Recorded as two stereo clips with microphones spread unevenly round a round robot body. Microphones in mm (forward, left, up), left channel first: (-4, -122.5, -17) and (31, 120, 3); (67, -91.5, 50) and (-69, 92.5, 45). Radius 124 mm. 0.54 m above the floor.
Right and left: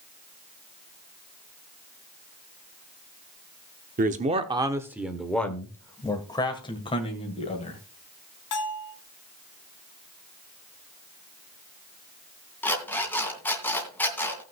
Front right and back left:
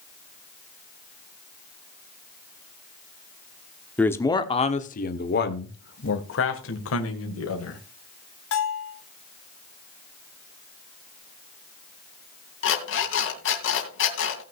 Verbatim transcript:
There is more honesty in the one, more craft and cunning in the other.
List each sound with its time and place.
4.0 s a man speaking: 30° left, 1.0 m; by 7.8 s 35° right, 2.5 m
8.5 s a bell: 80° right, 3.5 m
12.6 s an alarm clock: 15° right, 2.5 m